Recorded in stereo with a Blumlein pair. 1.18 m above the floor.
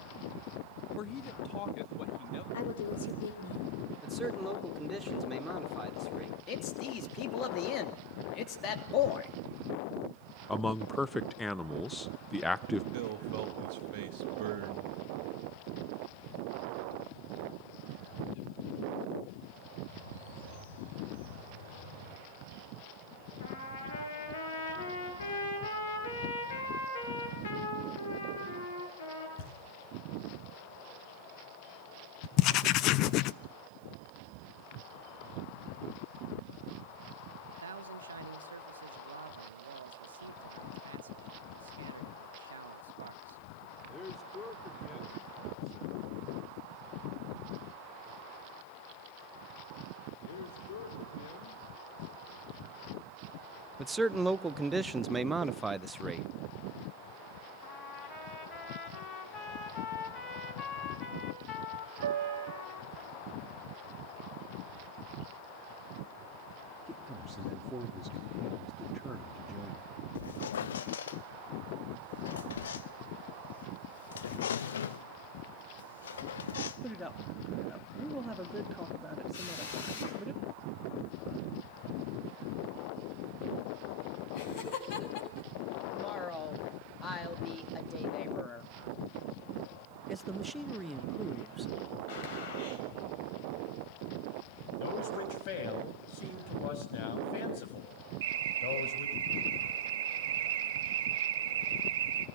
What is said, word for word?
For he that talketh what he knoweth. I will do as you bid me. But certain local conditions may modify the spring. It's these people of the inn. It's that boy. Among perfect animals, the active Bill felt his face burn. But certain local conditions may modify this rate. Thompson informed his companions determined to join. Put it up. Put it up. We will have a good talk about it some other time. Put it up. Tomorrow, I'll be a day laborer. As the machinery improves, those which fail seem to us now fanciful. Those which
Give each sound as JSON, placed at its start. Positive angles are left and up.
{"t": 1.0, "sound": "a man speaking", "azimuth_deg": 30, "distance_m": 0.7}
{"t": 2.5, "sound": "a woman speaking", "azimuth_deg": 60, "distance_m": 4.5}
{"t": 4.0, "sound": "a man speaking", "azimuth_deg": -5, "distance_m": 3.0}
{"t": 6.5, "sound": "a man speaking", "azimuth_deg": 35, "distance_m": 3.0}
{"t": 10.5, "sound": "a man speaking", "azimuth_deg": 5, "distance_m": 0.7}
{"t": 12.9, "sound": "a man speaking", "azimuth_deg": -45, "distance_m": 1.9}
{"t": 19.9, "sound": "a bird", "azimuth_deg": 60, "distance_m": 6.5}
{"t": 23.4, "sound": "a trumpet", "azimuth_deg": 60, "distance_m": 7.5}
{"t": 29.4, "sound": "knocking", "azimuth_deg": 50, "distance_m": 5.0}
{"t": 32.4, "sound": "writing", "azimuth_deg": 40, "distance_m": 0.6}
{"t": 37.5, "sound": "a man speaking", "azimuth_deg": -70, "distance_m": 1.0}
{"t": 43.9, "sound": "a man speaking", "azimuth_deg": 15, "distance_m": 3.0}
{"t": 50.2, "sound": "a man speaking", "azimuth_deg": 55, "distance_m": 4.0}
{"t": 53.8, "sound": "a man speaking", "azimuth_deg": -10, "distance_m": 0.6}
{"t": 57.6, "sound": "a trumpet", "azimuth_deg": 25, "distance_m": 5.5}
{"t": 62.0, "sound": "a piano", "azimuth_deg": -60, "distance_m": 1.8}
{"t": 66.8, "sound": "a man speaking", "azimuth_deg": 5, "distance_m": 2.5}
{"t": 70.2, "sound": "a squeak", "azimuth_deg": 65, "distance_m": 0.9}
{"t": 76.8, "sound": "a woman speaking", "azimuth_deg": 0, "distance_m": 2.0}
{"t": 79.3, "sound": "a drill", "azimuth_deg": 60, "distance_m": 7.5}
{"t": 84.3, "sound": "laughter", "azimuth_deg": 45, "distance_m": 7.0}
{"t": 85.9, "sound": "a woman speaking", "azimuth_deg": 20, "distance_m": 2.5}
{"t": 90.1, "sound": "a man speaking", "azimuth_deg": -5, "distance_m": 1.0}
{"t": 92.1, "sound": "a gunshot", "azimuth_deg": 50, "distance_m": 4.5}
{"t": 94.8, "sound": "a man speaking", "azimuth_deg": 45, "distance_m": 6.0}
{"t": 98.2, "sound": "an alarm", "azimuth_deg": -50, "distance_m": 1.8}